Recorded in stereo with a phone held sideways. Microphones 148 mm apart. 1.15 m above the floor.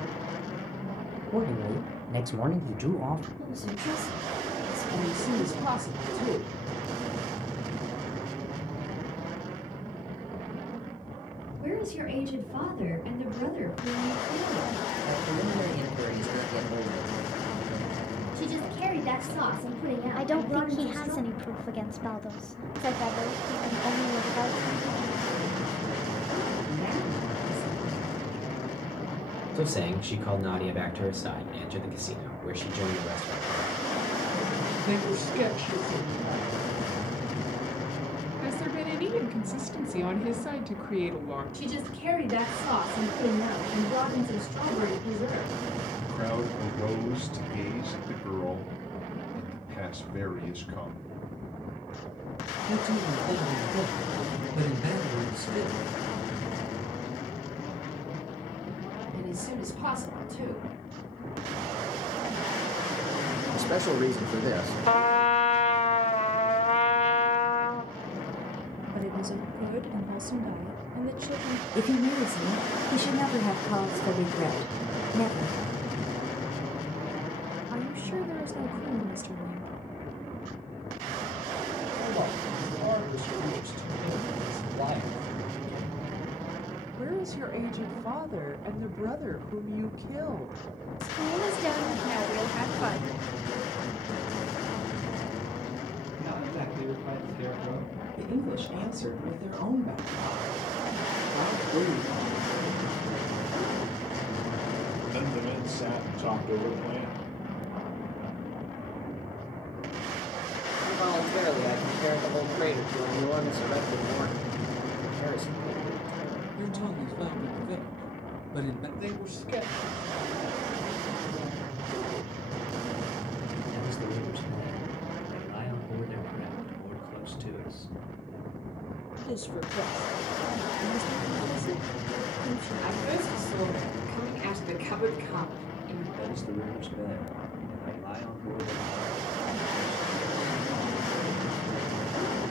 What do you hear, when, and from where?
1.3 s a man speaking: 25° right (ahead or behind), 0.8 m; by 3.3 s 10° right (ahead or behind), 0.9 m
3.4 s a woman speaking: 45° right (ahead or behind), 2.5 m
4.9 s a woman speaking: 30° right (ahead or behind), 0.7 m
11.6 s a woman speaking: 65° right (ahead or behind), 3.5 m
15.1 s a man speaking: 65° right (ahead or behind), 1.1 m
18.4 s a woman speaking: 65° right (ahead or behind), 2 m
20.2 s a woman speaking: 5° left (ahead or behind), 0.6 m
26.6 s a woman speaking: 80° right, 3.5 m
29.6 s a man speaking: 5° right (ahead or behind), 1.2 m
34.9 s a man speaking: 80° right, 1.2 m
38.4 s a woman speaking: 5° right (ahead or behind), 0.7 m
41.5 s a woman speaking: 65° right (ahead or behind), 4 m
46.0 s a man speaking: 10° left (ahead or behind), 0.9 m
52.7 s a man speaking: 75° right (ahead or behind), 1.5 m
59.1 s a woman speaking: 55° right (ahead or behind), 4 m
63.5 s a man speaking: 20° right (ahead or behind), 0.7 m
64.9 s a trumpet: 45° left (ahead or behind), 0.6 m
68.9 s a woman speaking: 65° right (ahead or behind), 0.6 m
71.8 s a woman speaking: 10° left (ahead or behind), 0.8 m
77.7 s a woman speaking: 15° right (ahead or behind), 0.8 m
82.0 s a man speaking: 75° right (ahead or behind), 4.5 m
87.0 s a woman speaking: 25° right (ahead or behind), 0.7 m
91.0 s a woman speaking: 5° left (ahead or behind), 1.0 m
96.2 s a man speaking: 45° right (ahead or behind), 2.5 m
98.2 s a woman speaking: 80° right, 1.6 m
105.1 s a man speaking: 60° right (ahead or behind), 3 m
110.8 s a man speaking: 35° left (ahead or behind), 1.6 m
116.6 s a man speaking: 30° left (ahead or behind), 0.9 m
119.0 s a man speaking: 75° right (ahead or behind), 2 m
123.7 s a man speaking: 70° left (ahead or behind), 1.4 m
129.2 s a woman speaking: 40° left (ahead or behind), 0.7 m
132.8 s a woman speaking: 75° right (ahead or behind), 3 m
136.2 s a man speaking: 35° left (ahead or behind), 1.3 m